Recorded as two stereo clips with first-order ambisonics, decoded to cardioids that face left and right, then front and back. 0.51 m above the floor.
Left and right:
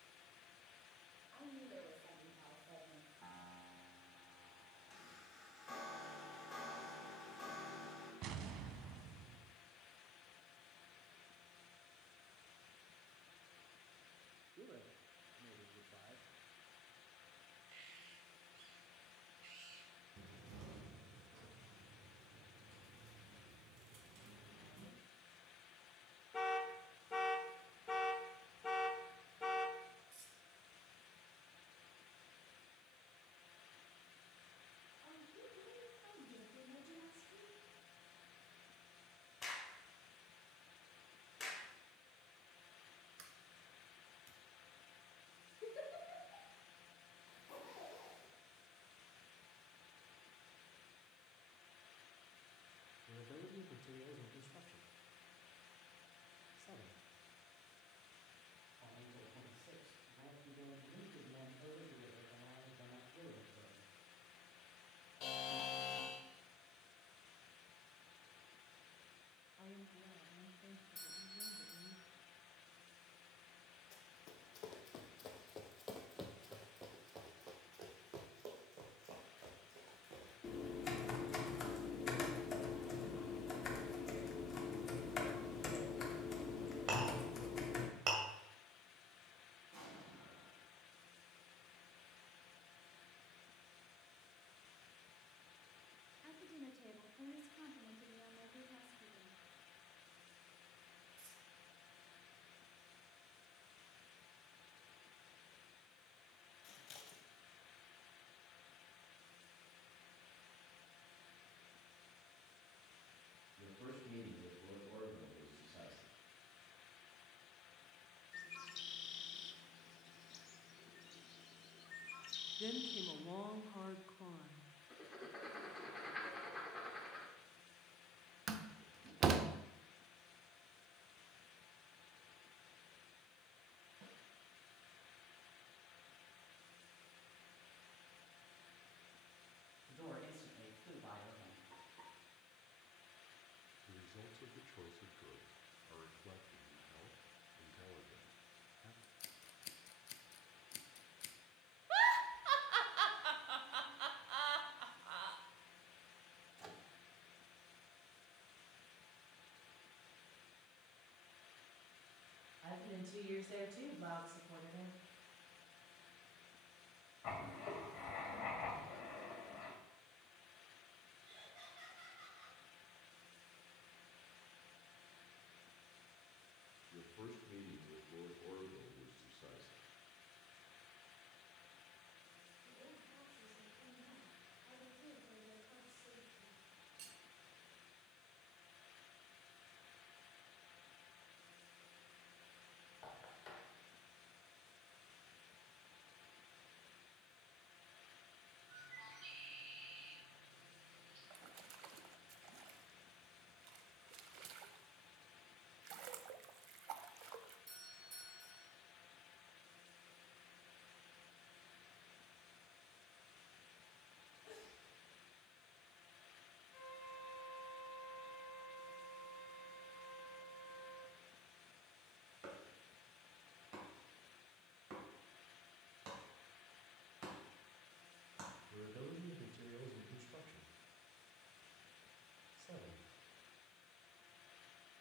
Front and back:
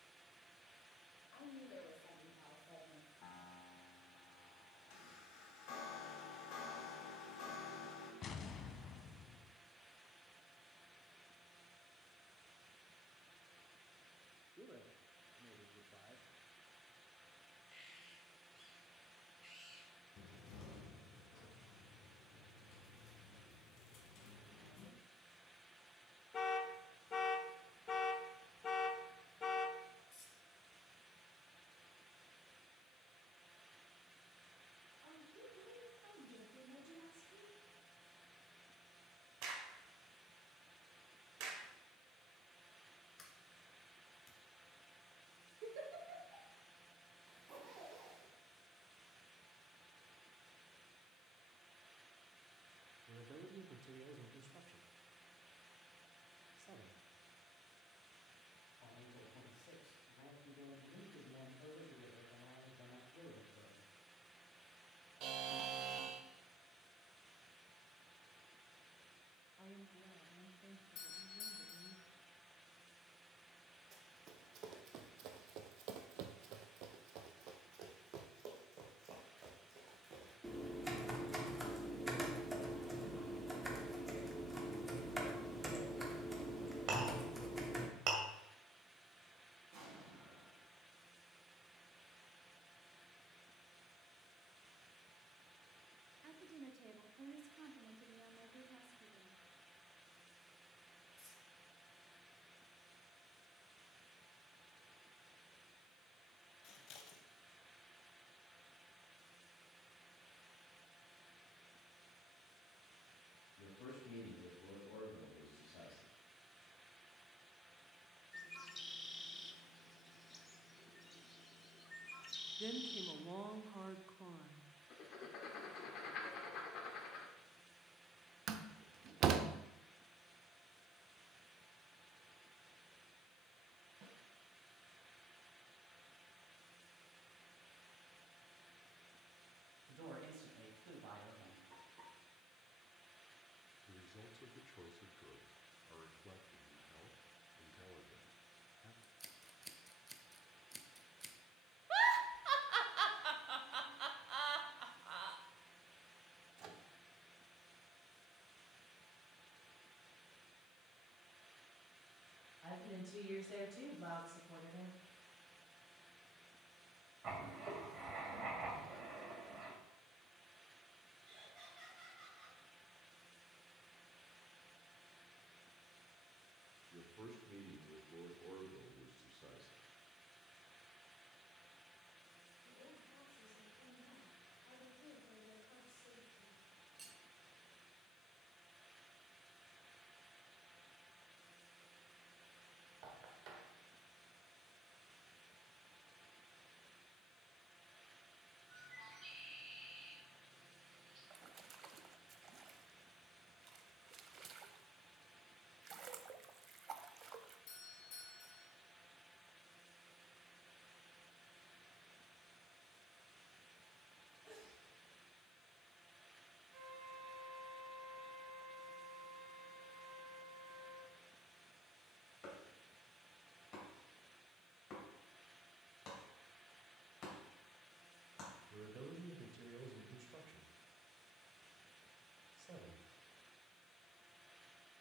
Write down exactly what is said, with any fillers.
I knew there was something else that you would have made a goodbye. Durability of materials and construction. Seven. On April twenty-sixth, Matthew Dillon lifted men over the river and I had done not kill it. I am glad and thankful that you remembered me. At the dinner table, Ernest complimented me on my good housekeeping. Your first meeting with Lord Orville was decisive. Then came a long, hard climb. The door instantly flew by open. The results of the choice of good are reflected in health, intelligence, happiness. I've been two years there too, Bob supported him. Your first meeting with Lord Orville was decisive. The old houses have come back. I will feel for their heart's safety. Durability of materials and construction. Seven.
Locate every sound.
1.3 s a woman speaking: straight ahead, 1.8 m; by 3.1 s 105° right, 1.9 m
3.2 s a piano: 25° right, 1.7 m
4.9 s a chime: 15° left, 2.5 m
8.2 s an explosion: 55° right, 0.6 m
14.6 s a man speaking: 95° right, 0.7 m
17.7 s a bird: 90° right, 1.6 m
20.2 s a cupboard door: 50° right, 1.8 m
26.3 s an alarm: 30° left, 0.8 m
30.1 s a dropped coin: 70° right, 3.5 m
35.0 s a woman speaking: 140° right, 4 m
39.4 s a crack: 165° left, 1.8 m
43.2 s a sliding door: 70° right, 1.5 m
45.6 s a giggle: 140° left, 1.8 m
47.3 s a zipper: 125° left, 1.6 m
53.1 s a man speaking: 135° left, 0.9 m
58.8 s a man speaking: 45° right, 3 m
65.2 s a buzzer: 135° left, 0.7 m
69.6 s a woman speaking: 80° left, 0.7 m
71.0 s a doorbell: 10° left, 2 m
73.9 s running footsteps: 120° left, 1.7 m; by 80.3 s 120° right, 3 m
80.4 s typing on a keyboard: 105° left, 1.2 m
86.9 s a clink: 140° right, 1.9 m
89.7 s an explosion: 145° right, 4 m
96.2 s a woman speaking: straight behind, 0.8 m
101.2 s a dropped coin: 85° right, 5 m
106.6 s scissors: 40° left, 1.1 m
113.6 s a man speaking: 35° right, 3 m
118.3 s a bird: 80° left, 0.6 m
122.6 s a woman speaking: 120° left, 0.6 m
124.9 s writing: 5° left, 1.6 m
128.5 s a door slam: 140° right, 0.6 m
134.0 s a snare drum: 130° right, 2 m
139.9 s a man speaking: 165° right, 3 m
141.7 s frying: 125° right, 5 m
143.8 s a man speaking: 70° left, 0.8 m
149.0 s scissors: 95° left, 0.6 m
151.9 s a giggle: 120° right, 0.7 m
156.6 s a microwave: 145° right, 0.8 m
162.6 s a woman speaking: 105° right, 2.5 m
167.2 s writing: 125° left, 2.5 m
171.2 s laughter: 105° right, 5.5 m
176.9 s a man speaking: 110° left, 1.3 m
182.6 s a woman speaking: straight ahead, 3.5 m
187.0 s cutlery clinking: 105° right, 0.9 m
193.0 s knocking: 150° left, 1.5 m
198.7 s a bird: 105° right, 5 m
201.3 s a splash: 120° right, 0.6 m
207.7 s a doorbell: 25° right, 3 m
214.4 s a sneeze: 100° left, 1.8 m
216.7 s a flute: 135° left, 1.2 m
222.4 s chopping: 60° right, 3 m
228.7 s a man speaking: 125° right, 1.6 m